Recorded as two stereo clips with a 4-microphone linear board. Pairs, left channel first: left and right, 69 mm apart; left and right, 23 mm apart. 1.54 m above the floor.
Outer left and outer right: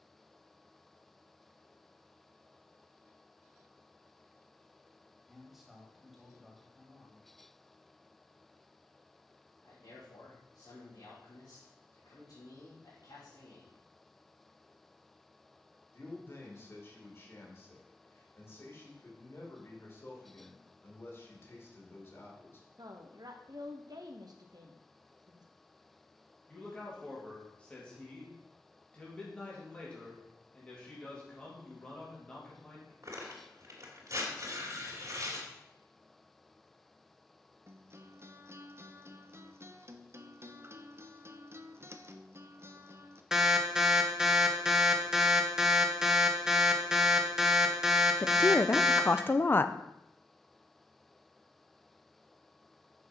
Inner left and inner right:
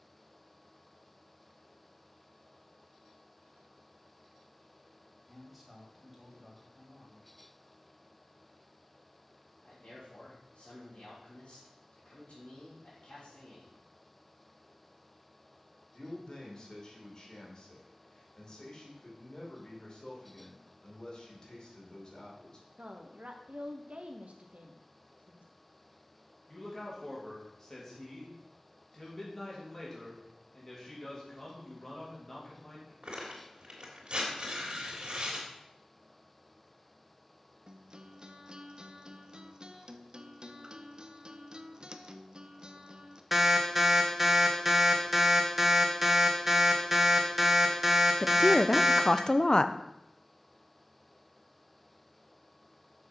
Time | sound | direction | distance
5.3 | a man speaking | 5° right (ahead or behind) | 2 m
9.6 | a man speaking | 85° left | 3.5 m
15.9 | a man speaking | 40° left (ahead or behind) | 2.5 m
22.8 | a woman speaking | 75° right (ahead or behind) | 0.9 m
26.5 | a man speaking | 15° left (ahead or behind) | 3.5 m
33.0 | tearing paper | 50° right (ahead or behind) | 3 m
37.7 | a guitar | 40° right (ahead or behind) | 0.6 m
43.3 | an alarm | 10° right (ahead or behind) | 1.4 m
48.2 | a woman speaking | 35° left (ahead or behind) | 0.5 m